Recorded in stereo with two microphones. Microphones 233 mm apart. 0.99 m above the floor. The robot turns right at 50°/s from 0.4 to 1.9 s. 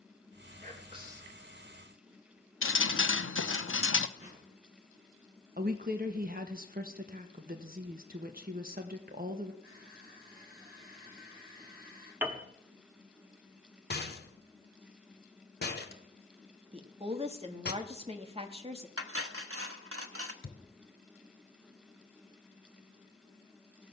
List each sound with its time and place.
0.6 s whispering: 40° right, 3.5 m; by 1.4 s straight ahead, 3.5 m
2.6 s dripping: 70° left (ahead or behind), 0.8 m
4.2 s a whoosh: 30° right (ahead or behind), 6 m
5.6 s a woman speaking: 40° right (ahead or behind), 1.1 m
9.6 s crushing: 45° right (ahead or behind), 8 m
12.2 s a piano: 10° right (ahead or behind), 0.9 m
13.9 s a rattle: 50° left (ahead or behind), 1.3 m
16.7 s a woman speaking: 25° right (ahead or behind), 1.5 m
19.0 s cutlery clinking: 85° right, 1.0 m
20.4 s a thud: 60° left (ahead or behind), 2 m